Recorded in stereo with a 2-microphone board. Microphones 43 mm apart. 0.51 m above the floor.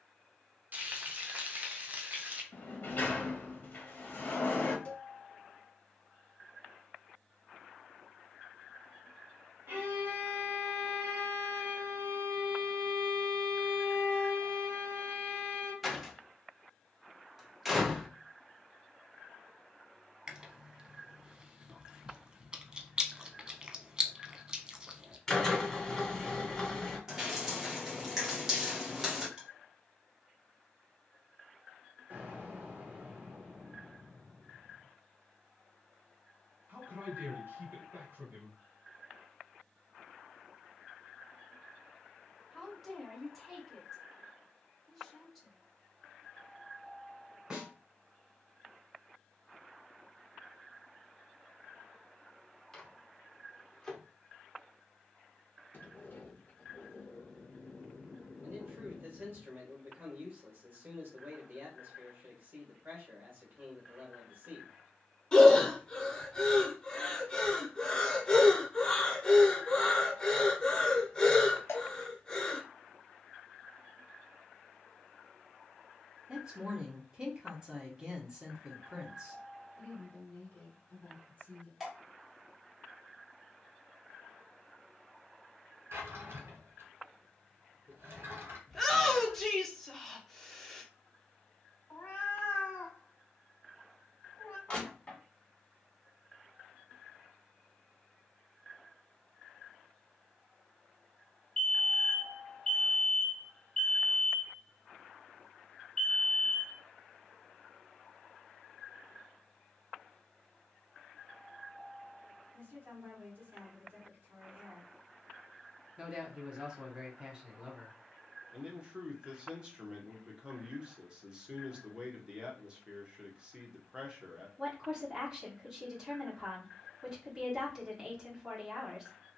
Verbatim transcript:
How could I dare to keep it back from him? How dare you take it? He shouted. And in truth, this instrument would become useless as soon as the weight of the atmosphere should exceed the pressure ascertained at the level of the sea. Next morning, King Katsai again sent for the prince. Leave me there naked, and I could see it. Oh, jeez! Mister Dunbar waved his hand with a deprecatory air. No doubt he was also a very passionate lover. And in truth, this instrument would become useless as soon as the weight of the atmosphere should exceed the pressure at... What course of action could she determine upon, which could be adopted in eight and forty hours?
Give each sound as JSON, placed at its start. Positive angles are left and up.
{"t": 0.7, "sound": "frying", "side_deg": -40, "distance_m": 0.6}
{"t": 2.5, "sound": "a sliding door", "side_deg": 45, "distance_m": 0.7}
{"t": 4.8, "sound": "a cowbell", "side_deg": 35, "distance_m": 0.6}
{"t": 9.7, "sound": "a violin", "side_deg": -75, "distance_m": 1.3}
{"t": 15.8, "sound": "a door slam", "side_deg": 0, "distance_m": 0.6}
{"t": 20.3, "sound": "chewing", "side_deg": -25, "distance_m": 0.5}
{"t": 25.3, "sound": "a drill", "side_deg": 15, "distance_m": 1.7}
{"t": 27.1, "sound": "dripping", "side_deg": -10, "distance_m": 1.3}
{"t": 29.4, "sound": "chewing", "side_deg": -20, "distance_m": 1.6}
{"t": 32.1, "sound": "an explosion", "side_deg": -45, "distance_m": 1.6}
{"t": 36.7, "sound": "a man speaking", "side_deg": -50, "distance_m": 1.9}
{"t": 42.5, "sound": "a woman speaking", "side_deg": 5, "distance_m": 1.5}
{"t": 47.5, "sound": "a snare drum", "side_deg": -20, "distance_m": 1.5}
{"t": 52.7, "sound": "a microwave", "side_deg": 10, "distance_m": 0.9}
{"t": 55.7, "sound": "a sliding door", "side_deg": 50, "distance_m": 0.8}
{"t": 58.4, "sound": "a man speaking", "side_deg": -50, "distance_m": 1.3}
{"t": 65.3, "sound": "breathing", "side_deg": 20, "distance_m": 1.2}
{"t": 71.7, "sound": "dripping", "side_deg": 75, "distance_m": 0.8}
{"t": 76.3, "sound": "a woman speaking", "side_deg": -15, "distance_m": 0.9}
{"t": 79.8, "sound": "a woman speaking", "side_deg": 45, "distance_m": 1.8}
{"t": 81.8, "sound": "dripping", "side_deg": -5, "distance_m": 1.6}
{"t": 85.9, "sound": "a drawer", "side_deg": -75, "distance_m": 1.5}
{"t": 88.7, "sound": "a shout", "side_deg": 5, "distance_m": 0.9}
{"t": 91.9, "sound": "a cat meowing", "side_deg": 65, "distance_m": 1.5}
{"t": 94.7, "sound": "crushing", "side_deg": 30, "distance_m": 1.6}
{"t": 101.6, "sound": "a fire alarm", "side_deg": 15, "distance_m": 1.8}
{"t": 112.5, "sound": "a woman speaking", "side_deg": -50, "distance_m": 1.7}
{"t": 116.0, "sound": "a man speaking", "side_deg": -20, "distance_m": 0.7}
{"t": 118.5, "sound": "a man speaking", "side_deg": -20, "distance_m": 0.8}
{"t": 124.6, "sound": "a woman speaking", "side_deg": -15, "distance_m": 1.2}